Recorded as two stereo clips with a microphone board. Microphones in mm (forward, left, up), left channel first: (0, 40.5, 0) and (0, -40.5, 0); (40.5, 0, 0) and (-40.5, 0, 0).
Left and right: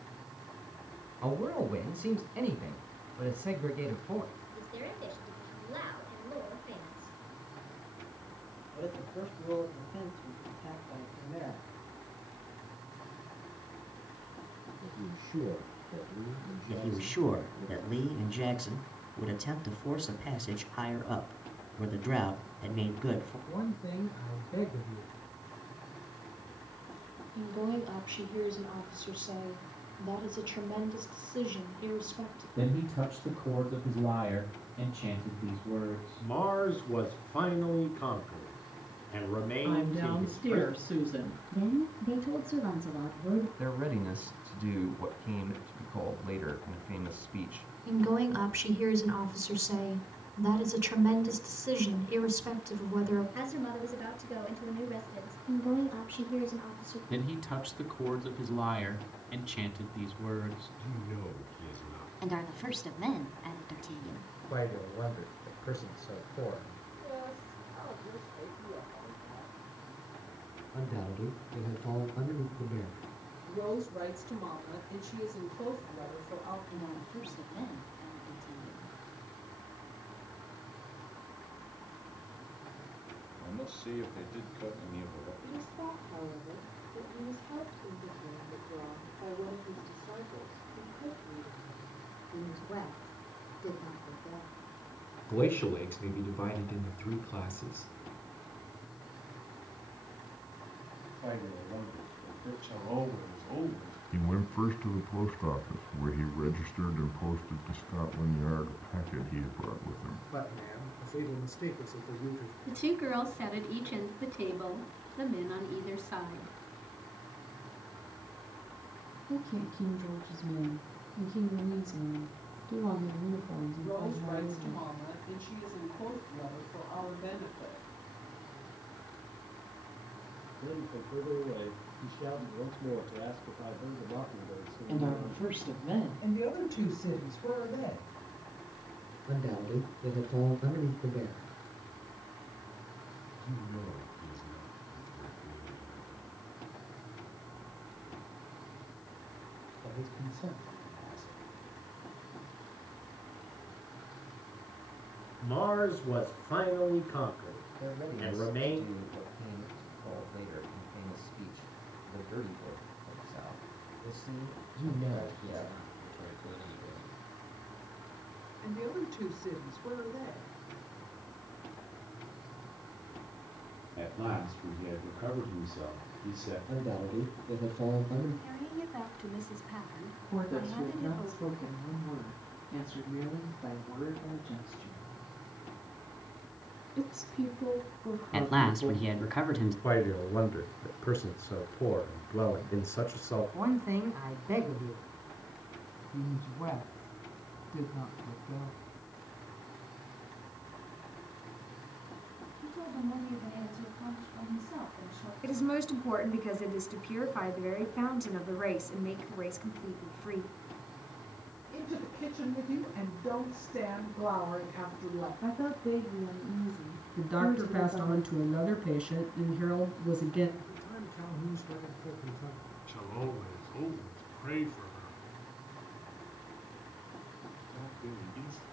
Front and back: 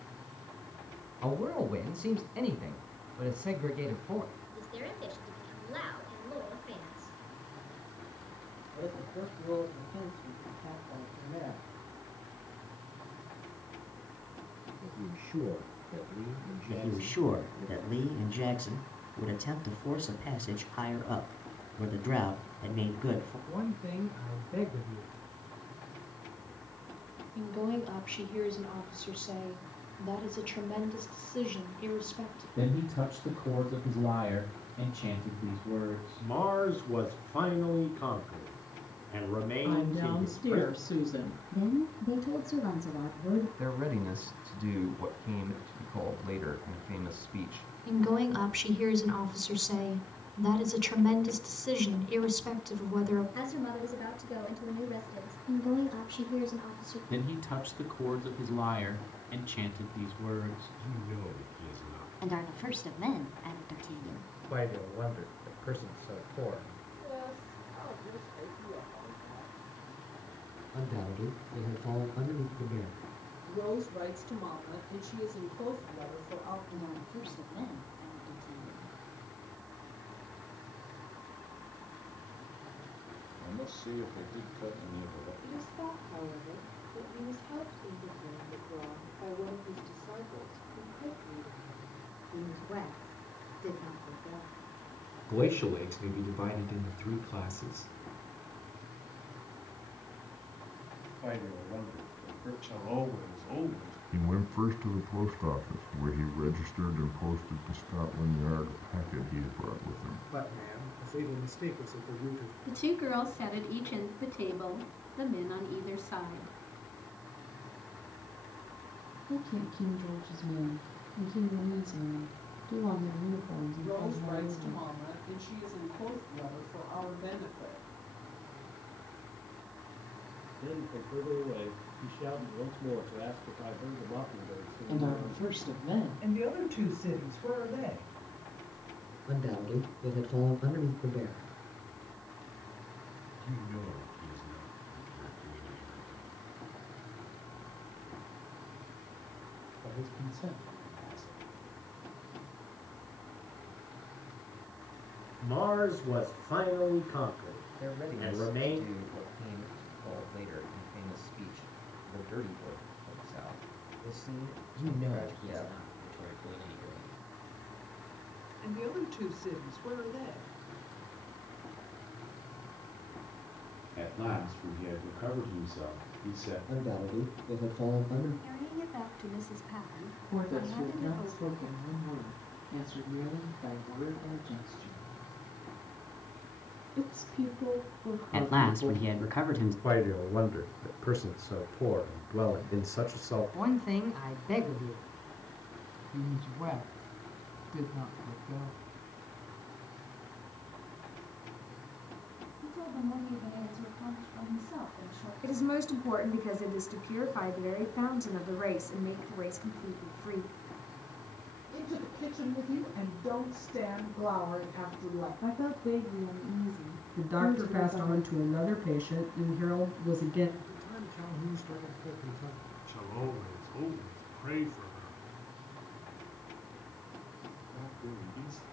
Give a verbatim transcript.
A whirlwind seems anything but a segregated form. Is there a day to become loud and more famous? What if the first rule of the fence is passed by thin air? If he was sure that Lee and Jackson... If he was sure that Lee and Jackson would attempt to force a passage higher up, where the drought had made good for... One thing I beg of you. In going up, she hears an officer say, "That is a tremendous decision, irrespective." Then he touched the chords of his lyre and chanted these words. Mars was finally conquered and remained I'm downstairs, Susan. Then they told Sir Lancelot would... Their readiness to do what came to be called later in a famous speech. In going up, she hears an officer say, "That is a tremendous decision, irrespective of whether..." As her mother was about to go into a new residence, in going up, she hears an officer... Then he touched the chords of his lyre and chanted these words. You know he is not. And are the first of men, added D'Artagnan. Quite a wonder that persons so poor. Yes, I'll just take you up on that. Undoubtedly, it had fallen underneath the bear. Rose writes to Mama, and she is enclosed a letter for Al... And are the first of men, added D'Artagnan. I must see if they did cut any of the letters. It is thought, however, that he was helped into playing the Quran by one of his disciples who could read and write, whose wax did not go bad. Glacial lakes may be divided into three classes. Quite a wonder that Churchill always, always... He went first to the post office, where he registered and posted to Scotland Yard a packet he had brought with him. But, ma'am, a fatal mistake was at the root of... The two girls sat at each end of the table, the men on either side. Why can't King George's men and King Louis's men do on their uniforms and Rose writes to Mama, and she is enclosed a letter for our benefit. Then, from further away, he shouted once more to ask if I heard the mockingbirds singing. And are the first of men. And the other two cities, where are they? Undoubtedly, they had fallen underneath the bear. You know he is not returned William Henry. But his consent in passing. Mars was finally conquered. Their readiness and remained... to do what came to be called later in a famous speech, the dirty work of the South, was seen you know tragically he is not returned William Henry. And the other two cities, where are they? At last, when he had recovered himself, he said, undoubtedly, they had fallen under... Carrying it back to Missus Packard, Porthos, who had not spoken one word, answered merely by a word and a gesture. Its people were... At last, when he had recovered himself... Quite a wonder that persons so poor and dwelling in such a salt... One thing I beg of you. Whose wax did not let go. He told them what he had been able to accomplish by himself in a short time. It is most important because it is to purify the very fountain of the race and make the race completely free. Into the kitchen with you, and don't stand glowering after lunch. I felt vaguely uneasy. The doctor passed on to another patient, and Harold was again... At the time Calhoun started for Kentucky. Shall always, always pray for her. The fact is, he didn't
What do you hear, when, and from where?
1.2 s a man speaking: 125° right, 1.1 m
4.5 s a woman speaking: 95° right, 2 m
8.7 s a man speaking: 5° right, 4.5 m
14.8 s a man speaking: 115° right, 3.5 m
16.7 s a man speaking: 20° right, 1.4 m
23.5 s a man speaking: 60° left, 1.5 m
27.4 s a woman speaking: 75° right, 3.5 m
32.6 s a man speaking: 50° right, 3 m
36.2 s a man speaking: 35° left, 1.1 m
39.6 s a woman speaking: 25° right, 3 m
41.5 s a woman speaking: 35° right, 1.8 m
43.6 s a man speaking: 130° right, 1.3 m
47.9 s a woman speaking: 90° right, 1.8 m
53.3 s a woman speaking: 35° right, 3 m
55.5 s a woman speaking: 25° right, 5 m
57.1 s a man speaking: 15° right, 1.4 m
60.8 s a man speaking: 40° left, 1.4 m
62.2 s a woman speaking: straight ahead, 1.0 m
64.5 s a man speaking: 55° left, 2 m
67.0 s a woman speaking: 60° right, 4.5 m
70.7 s a man speaking: 50° left, 1.3 m
73.5 s a woman speaking: 45° right, 4.5 m
76.7 s a woman speaking: 5° left, 4.5 m
83.4 s a man speaking: 10° right, 2.5 m
85.4 s a woman speaking: 75° right, 4.5 m
92.3 s a woman speaking: 45° left, 3 m
95.3 s a man speaking: 40° left, 2.0 m
101.2 s a man speaking: 100° right, 4 m
102.6 s a man speaking: 95° right, 4 m
104.1 s a man speaking: 150° left, 1.0 m
110.3 s a man speaking: 40° left, 2.5 m
112.7 s a woman speaking: 45° right, 2 m
119.3 s a woman speaking: 40° right, 5.5 m
123.8 s a woman speaking: 25° left, 4 m
130.6 s a man speaking: 115° right, 3.5 m
134.9 s a woman speaking: 20° right, 5 m
136.2 s a woman speaking: 50° left, 3 m
139.3 s a man speaking: 85° right, 2.5 m
143.4 s a man speaking: 65° left, 3 m
149.8 s a man speaking: 80° right, 3.5 m
155.4 s a man speaking: 35° left, 1.9 m
157.8 s a man speaking: 100° right, 2.5 m
164.8 s a man speaking: 95° right, 3 m
168.6 s a woman speaking: 90° right, 1.9 m
174.0 s a man speaking: 70° right, 3 m
176.7 s a man speaking: 40° right, 3.5 m
178.4 s a woman speaking: 40° right, 1.4 m
180.3 s a woman speaking: 5° right, 5 m
187.0 s a woman speaking: 20° right, 1.0 m
188.3 s a man speaking: 5° right, 1.4 m
189.8 s a man speaking: 35° left, 1.7 m
193.5 s a man speaking: 90° right, 1.1 m
196.1 s a woman speaking: 105° left, 1.3 m
202.6 s a woman speaking: 45° right, 2.5 m
205.4 s a woman speaking: straight ahead, 1.6 m
211.7 s a woman speaking: 35° right, 3 m
215.4 s a woman speaking: 5° right, 5.5 m
217.2 s a woman speaking: 140° right, 1.8 m
220.6 s a man speaking: 40° left, 2 m
222.9 s a man speaking: 30° left, 2 m
227.6 s a man speaking: 15° left, 3.5 m